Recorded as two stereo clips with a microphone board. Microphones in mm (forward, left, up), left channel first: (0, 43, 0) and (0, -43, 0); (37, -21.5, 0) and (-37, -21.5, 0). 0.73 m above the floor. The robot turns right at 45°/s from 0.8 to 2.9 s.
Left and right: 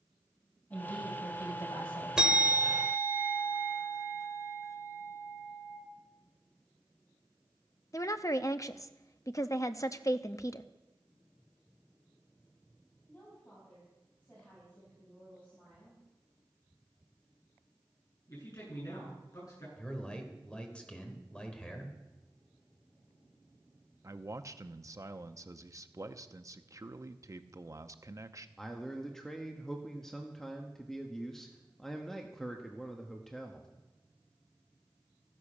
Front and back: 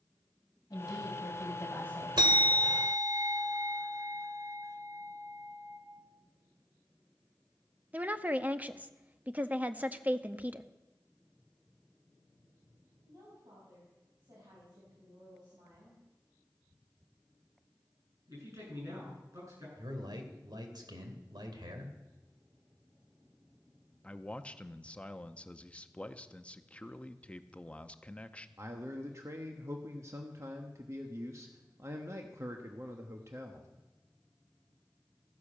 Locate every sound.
0.7 s a woman speaking: 20° left, 3.5 m; by 2.2 s 80° left, 3.5 m
2.2 s a bell: 170° right, 1.7 m; by 5.8 s 140° right, 1.7 m
7.9 s a woman speaking: 120° left, 0.6 m
13.1 s a woman speaking: 155° left, 5 m
18.3 s a man speaking: 135° left, 9 m
19.8 s a man speaking: 165° left, 2.5 m
24.0 s a man speaking: 65° right, 0.7 m
28.6 s a man speaking: 170° left, 1.1 m